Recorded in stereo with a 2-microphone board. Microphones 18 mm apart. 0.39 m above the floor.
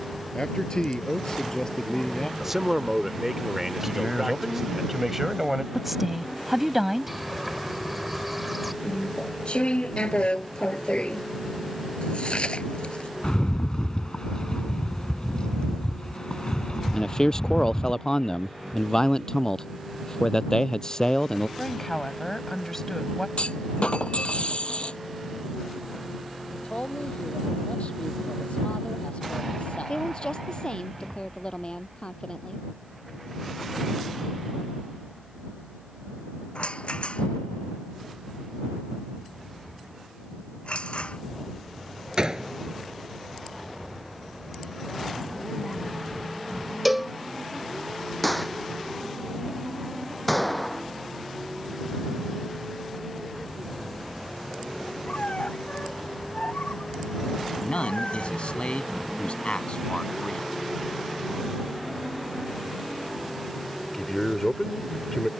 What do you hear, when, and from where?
0.3 s a man speaking: 45° left (ahead or behind); by 2.3 s 30° left (ahead or behind)
2.4 s a man speaking: 20° right (ahead or behind)
3.8 s a man speaking: 15° right (ahead or behind)
5.7 s a woman speaking: 10° right (ahead or behind)
7.1 s a bird: 5° right (ahead or behind)
8.8 s chewing: 65° left (ahead or behind)
13.2 s a rattle: 50° left (ahead or behind)
16.9 s a man speaking: 35° left (ahead or behind)
21.6 s a woman speaking: 25° left (ahead or behind)
23.4 s a clunk: 75° left (ahead or behind)
26.5 s a man speaking: 80° left
29.9 s a woman speaking: 50° left (ahead or behind)
36.5 s a rattle: 70° left (ahead or behind)
42.2 s a gunshot: 40° right (ahead or behind)
46.9 s a cowbell: 5° right (ahead or behind)
48.2 s a gunshot: centre (ahead or behind)
55.1 s a squeak: 75° left (ahead or behind)
57.6 s a man speaking: 65° left (ahead or behind)
63.9 s a man speaking: 20° left (ahead or behind)